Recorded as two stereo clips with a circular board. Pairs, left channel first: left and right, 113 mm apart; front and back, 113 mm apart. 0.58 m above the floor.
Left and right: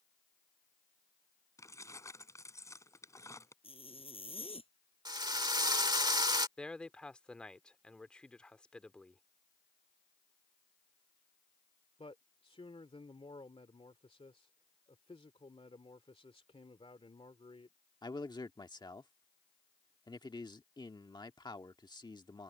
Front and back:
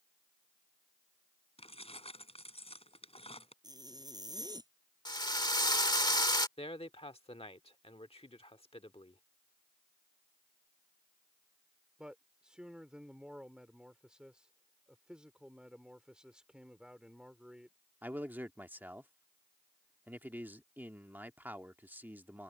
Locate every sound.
1.6 s keys jangling: 30° left
3.6 s a zipper: 125° left
5.0 s a drill: 45° right
6.6 s a man speaking: 10° left
12.0 s a man speaking: 100° left
18.0 s a man speaking: 115° left